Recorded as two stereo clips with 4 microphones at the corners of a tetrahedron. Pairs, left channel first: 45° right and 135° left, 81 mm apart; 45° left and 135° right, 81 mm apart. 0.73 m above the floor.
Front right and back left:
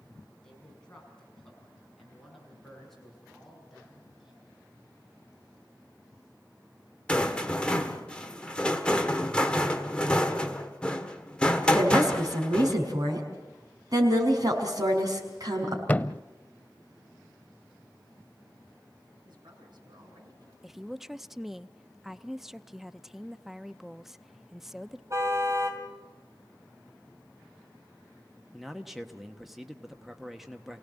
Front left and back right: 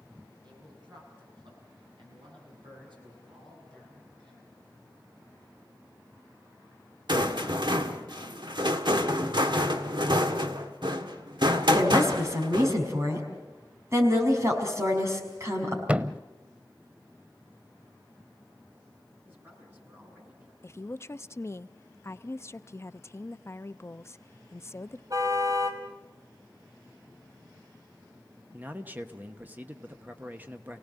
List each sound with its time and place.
0.4 s a man speaking: 125° right, 6.5 m; by 4.4 s 135° right, 9 m
7.1 s a rattle: 120° right, 1.5 m
11.7 s a woman speaking: 175° left, 5.5 m
15.9 s a thud: 85° right, 0.5 m
19.2 s a woman speaking: 165° left, 6.5 m
20.6 s a woman speaking: 55° left, 0.6 m
25.1 s a car horn: 175° right, 2 m
28.5 s a man speaking: 145° right, 1.1 m